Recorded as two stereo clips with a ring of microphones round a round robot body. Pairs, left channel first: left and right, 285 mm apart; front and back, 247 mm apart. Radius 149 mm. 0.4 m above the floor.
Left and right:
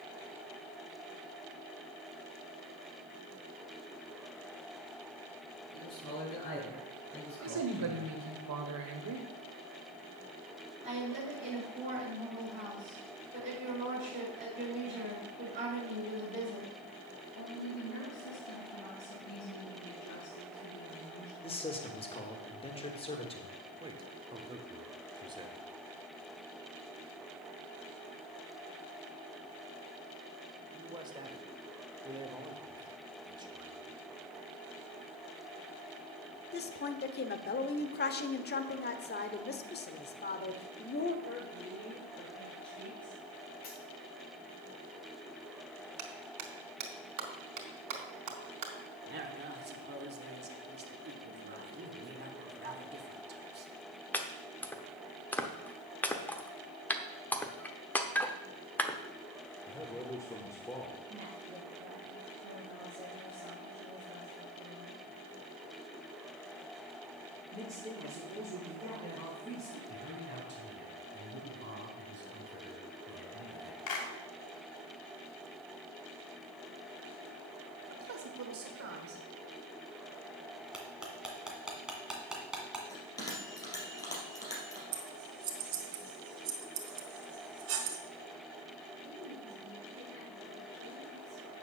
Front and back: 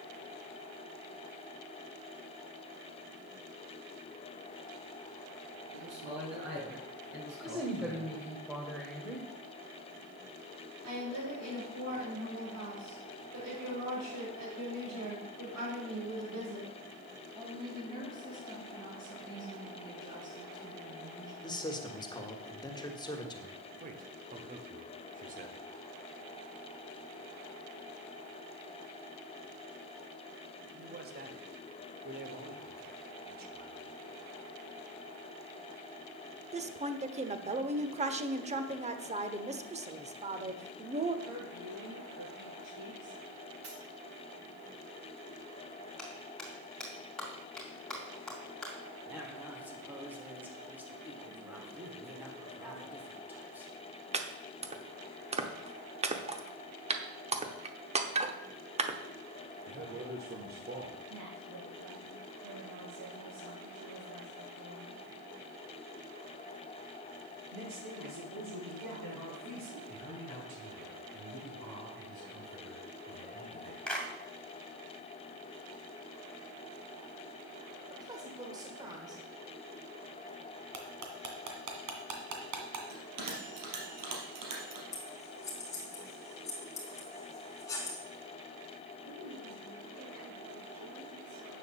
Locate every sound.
5.7 s a man speaking: 160° left, 6 m; by 8.2 s straight behind, 6 m
7.4 s a woman speaking: 90° right, 1.4 m
10.8 s a woman speaking: 155° right, 7 m
17.4 s a woman speaking: 110° left, 3.5 m
21.4 s a man speaking: 50° left, 1.5 m
23.8 s a man speaking: 155° right, 1.1 m
30.7 s a man speaking: 160° right, 1.3 m
36.5 s a woman speaking: 130° left, 1.0 m
41.2 s a woman speaking: 175° left, 7 m
43.6 s a dropped coin: 150° left, 2.5 m
46.0 s a clap: 90° right, 2.5 m
49.1 s a man speaking: 100° right, 1.4 m
54.1 s chopping: 165° left, 1.0 m
59.7 s a man speaking: 165° left, 1.4 m
61.1 s a woman speaking: 155° right, 4 m
67.5 s a man speaking: 170° right, 5 m
69.9 s a man speaking: 140° right, 4.5 m
73.9 s a clap: 85° left, 2.5 m
77.9 s a woman speaking: 110° right, 1.5 m
80.7 s cutlery clinking: 175° right, 2.0 m
82.9 s a bell: 170° left, 3 m
84.9 s scissors: 80° right, 1.5 m
89.0 s a woman speaking: 155° right, 5.5 m